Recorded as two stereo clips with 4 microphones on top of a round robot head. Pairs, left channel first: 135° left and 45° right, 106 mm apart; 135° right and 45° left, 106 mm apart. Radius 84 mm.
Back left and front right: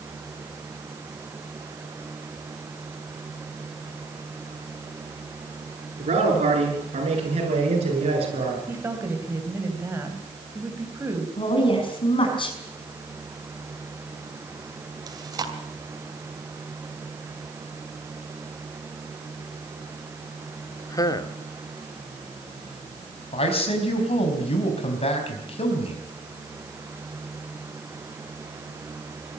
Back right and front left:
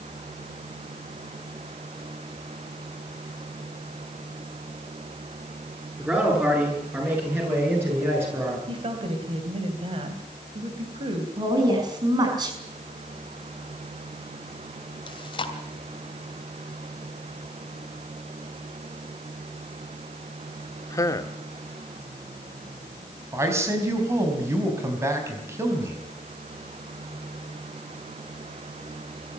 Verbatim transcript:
The Grotto Party are making headway into the ice bar. He felt that if he admitted that, he would be proved. Oh yes, much. Huh. If I send you home, you will come back and kill me.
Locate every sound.
6.0 s a man speaking: 30° right, 9 m; by 8.6 s 15° right, 9.5 m
8.7 s a woman speaking: 20° left, 3.5 m
11.4 s a woman speaking: 95° left, 6 m
15.1 s chewing: 100° right, 2.5 m
20.9 s a man speaking: 175° left, 1.3 m
23.3 s a man speaking: 110° left, 5 m